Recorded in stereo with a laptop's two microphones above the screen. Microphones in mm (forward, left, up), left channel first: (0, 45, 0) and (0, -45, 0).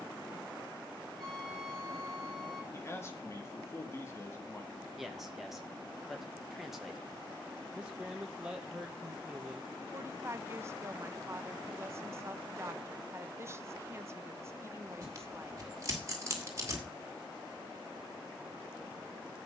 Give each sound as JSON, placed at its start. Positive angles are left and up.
{"t": 1.2, "sound": "a trumpet", "side_deg": 5, "distance_m": 4.5}
{"t": 2.7, "sound": "a man speaking", "side_deg": 30, "distance_m": 1.5}
{"t": 5.0, "sound": "a man speaking", "side_deg": 0, "distance_m": 1.3}
{"t": 7.8, "sound": "a man speaking", "side_deg": -10, "distance_m": 1.0}
{"t": 9.9, "sound": "a woman speaking", "side_deg": -30, "distance_m": 0.9}
{"t": 15.0, "sound": "tearing paper", "side_deg": -35, "distance_m": 2.0}